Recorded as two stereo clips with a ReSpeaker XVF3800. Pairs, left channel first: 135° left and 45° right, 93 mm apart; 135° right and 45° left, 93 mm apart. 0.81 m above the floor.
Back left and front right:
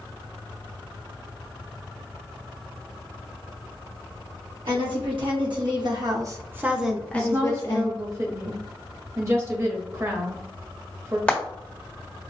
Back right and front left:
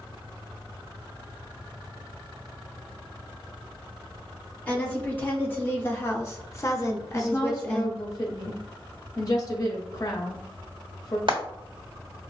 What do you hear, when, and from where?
4.7 s a woman speaking: 65° right, 1.7 m; by 8.0 s 150° left, 0.9 m
7.1 s a woman speaking: 95° right, 1.0 m
11.3 s frying: 60° left, 1.4 m